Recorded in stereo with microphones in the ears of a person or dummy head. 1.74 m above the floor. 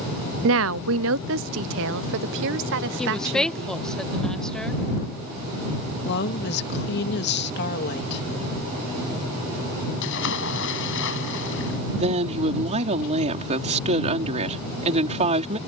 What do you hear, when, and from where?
0.4 s a woman speaking: 65° right (ahead or behind); by 3.9 s 70° right (ahead or behind)
3.0 s a woman speaking: 5° left (ahead or behind)
6.0 s a woman speaking: 60° left (ahead or behind)
10.0 s a splash: 70° left (ahead or behind)
12.0 s a woman speaking: 40° right (ahead or behind)